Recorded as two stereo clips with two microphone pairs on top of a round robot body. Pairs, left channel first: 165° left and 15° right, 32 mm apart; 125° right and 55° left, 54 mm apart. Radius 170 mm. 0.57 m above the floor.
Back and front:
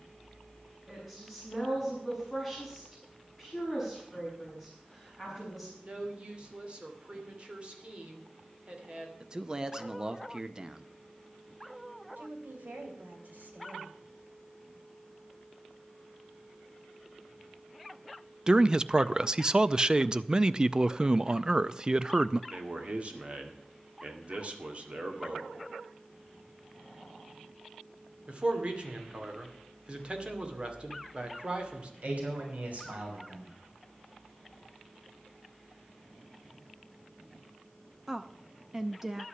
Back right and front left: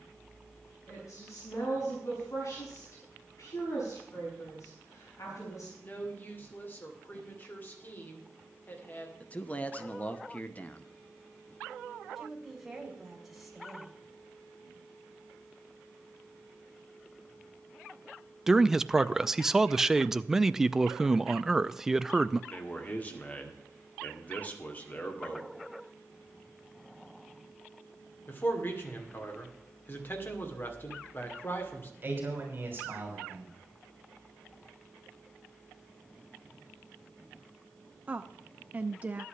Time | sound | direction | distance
0.9 | a woman speaking | 105° right | 5.5 m
5.8 | a woman speaking | 70° right | 3 m
9.2 | a man speaking | 70° right | 1.1 m
12.2 | a woman speaking | 30° right | 3.5 m
18.5 | a man speaking | 15° left | 0.6 m
22.5 | a man speaking | 65° right | 2 m
28.3 | a man speaking | 75° right | 2 m
32.0 | a man speaking | 15° left | 3.5 m
38.1 | a woman speaking | 55° left | 0.8 m